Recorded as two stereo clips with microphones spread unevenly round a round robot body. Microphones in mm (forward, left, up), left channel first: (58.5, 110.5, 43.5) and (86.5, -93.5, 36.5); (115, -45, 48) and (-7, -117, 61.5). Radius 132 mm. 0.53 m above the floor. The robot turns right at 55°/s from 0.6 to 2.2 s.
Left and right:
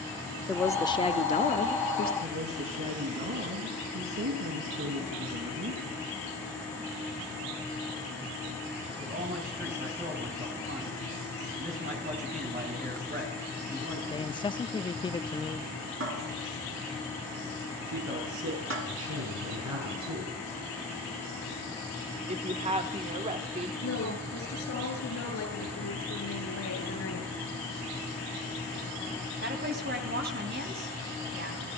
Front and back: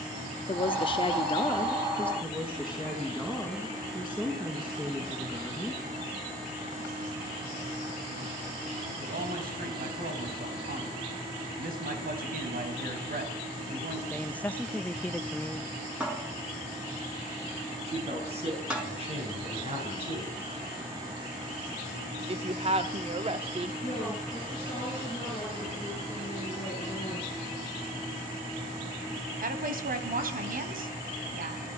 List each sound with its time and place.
0.5 s a woman speaking: 20° left, 1.5 m; by 2.1 s 105° left, 1.5 m
2.2 s a woman speaking: 70° right, 4.5 m
9.0 s a man speaking: 140° right, 5 m
14.1 s a man speaking: 75° left, 0.7 m
16.0 s a cupboard door: 65° right, 4.5 m
17.9 s a man speaking: 105° right, 8.5 m
22.3 s a woman speaking: 120° right, 1.2 m
23.8 s a woman speaking: 100° left, 9.5 m
29.4 s a woman speaking: 135° right, 3.5 m